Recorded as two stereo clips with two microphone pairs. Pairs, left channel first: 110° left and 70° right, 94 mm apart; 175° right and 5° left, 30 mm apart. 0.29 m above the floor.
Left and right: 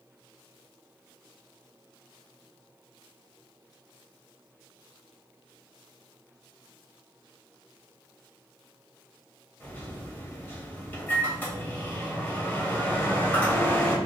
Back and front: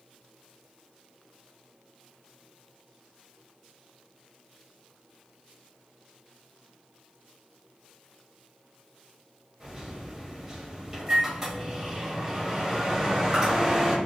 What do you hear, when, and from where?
9.6 s a microwave: 60° left, 1.3 m